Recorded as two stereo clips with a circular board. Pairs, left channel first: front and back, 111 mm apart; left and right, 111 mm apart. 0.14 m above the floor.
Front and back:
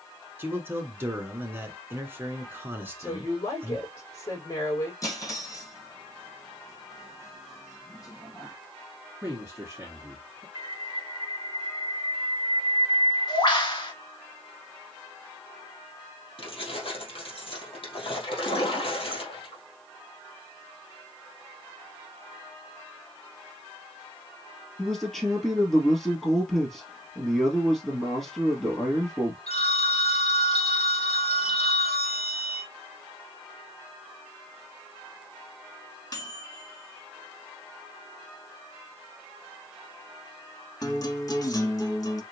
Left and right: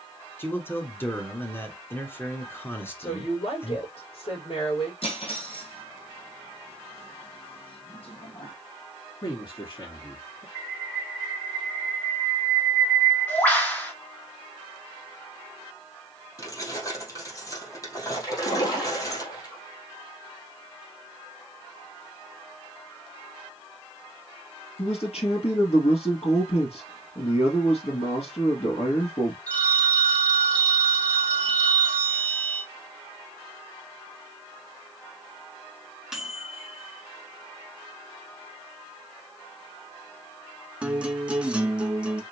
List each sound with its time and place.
0.4 s a man speaking: 135° left, 1.6 m
3.0 s a woman speaking: 55° left, 5 m
5.0 s cutlery clinking: 60° left, 3 m
9.2 s a man speaking: 110° left, 2.0 m
10.6 s a bird: 20° left, 2 m
16.4 s keys jangling: 30° left, 3 m
18.2 s a splash: 40° left, 3 m
24.8 s a man speaking: 85° left, 3 m
29.5 s a phone ringing: 15° left, 3 m
36.1 s a microwave: 10° right, 1.4 m
40.8 s a guitar: 20° right, 1.0 m